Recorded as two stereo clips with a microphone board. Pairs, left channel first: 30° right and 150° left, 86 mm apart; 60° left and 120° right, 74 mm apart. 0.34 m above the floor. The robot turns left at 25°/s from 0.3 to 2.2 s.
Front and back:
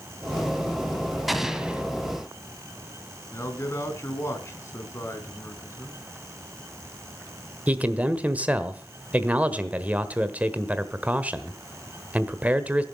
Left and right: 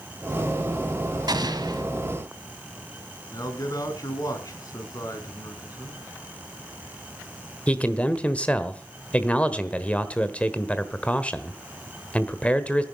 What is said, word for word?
Now get out your watch, says I to Murchison. He condemned himself, acknowledging that he ought to have taken better precaution, and prepared to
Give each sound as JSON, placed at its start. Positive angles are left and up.
{"t": 1.3, "sound": "an explosion", "azimuth_deg": -120, "distance_m": 1.5}
{"t": 3.3, "sound": "a man speaking", "azimuth_deg": 25, "distance_m": 3.5}
{"t": 7.7, "sound": "a man speaking", "azimuth_deg": 105, "distance_m": 1.2}